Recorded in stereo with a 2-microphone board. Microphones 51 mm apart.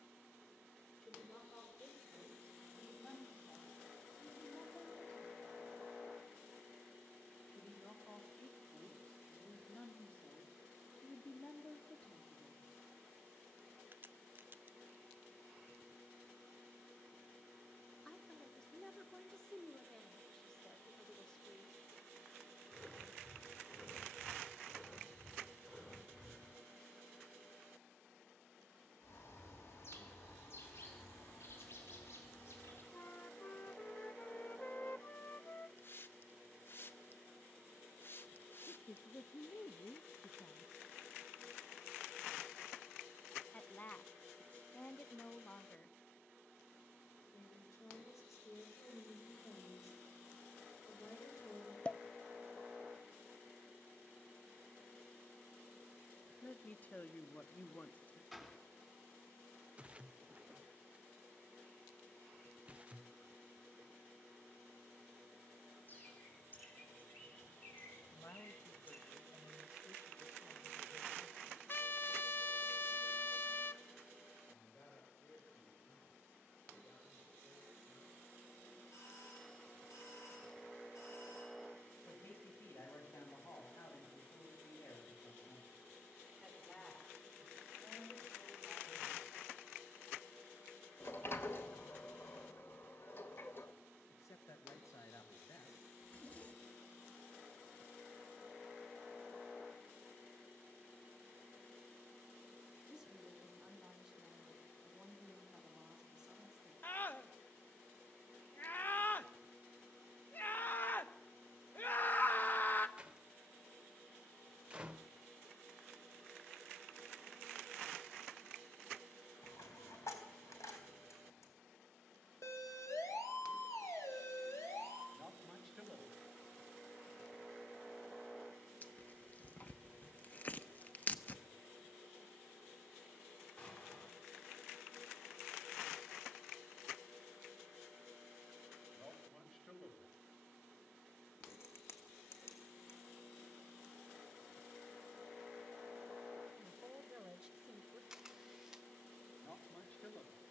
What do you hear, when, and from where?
1.0 s a woman speaking: 15° left (ahead or behind), 5.5 m; by 5.7 s 30° left (ahead or behind), 10.5 m
7.5 s a woman speaking: 25° left (ahead or behind), 3.5 m
13.9 s a crack: 40° right (ahead or behind), 0.5 m
18.1 s a woman speaking: 15° left (ahead or behind), 1.8 m
22.7 s breathing: 15° left (ahead or behind), 5.5 m
29.0 s a bird: 55° left (ahead or behind), 4.5 m
32.9 s a flute: 35° left (ahead or behind), 0.5 m
35.8 s a hiss: 45° left (ahead or behind), 0.8 m
38.7 s a woman speaking: 50° left (ahead or behind), 0.6 m
43.5 s a woman speaking: 30° left (ahead or behind), 0.6 m
47.3 s a woman speaking: 80° left, 9 m
51.9 s a pop: 25° left (ahead or behind), 0.5 m
56.4 s a woman speaking: 30° left (ahead or behind), 1.1 m
58.3 s a door slam: centre (ahead or behind), 3.5 m
59.8 s a splash: 25° right (ahead or behind), 0.6 m
65.9 s a bird: 35° left (ahead or behind), 8.5 m
68.1 s a woman speaking: 85° left, 2 m
71.7 s a trumpet: 45° left (ahead or behind), 0.8 m
74.5 s a man speaking: 55° left (ahead or behind), 7.5 m
78.9 s a doorbell: 70° left (ahead or behind), 7 m
82.0 s a man speaking: 55° left (ahead or behind), 9.5 m
86.4 s a woman speaking: 15° left (ahead or behind), 6 m
91.0 s a sliding door: 50° left (ahead or behind), 1.8 m
94.1 s a man speaking: 70° left (ahead or behind), 1.6 m
96.0 s a zipper: 30° left (ahead or behind), 1.1 m
102.9 s a woman speaking: 10° right (ahead or behind), 3 m
106.8 s a scream: 40° left (ahead or behind), 1.4 m
113.0 s a door slam: 20° right (ahead or behind), 0.9 m
119.4 s a dropped coin: 70° left (ahead or behind), 4 m
122.4 s a siren: 75° left (ahead or behind), 2 m; by 125.0 s 65° left (ahead or behind), 3.5 m
125.2 s a man speaking: centre (ahead or behind), 3.5 m
128.8 s tearing paper: 35° left (ahead or behind), 0.8 m
133.6 s an explosion: 25° left (ahead or behind), 6 m
138.9 s a man speaking: 5° left (ahead or behind), 4 m
141.4 s a crack: 55° left (ahead or behind), 2.5 m
146.6 s a woman speaking: 15° right (ahead or behind), 0.9 m
148.1 s a camera shutter: 10° right (ahead or behind), 0.7 m
149.4 s a man speaking: 30° left (ahead or behind), 2 m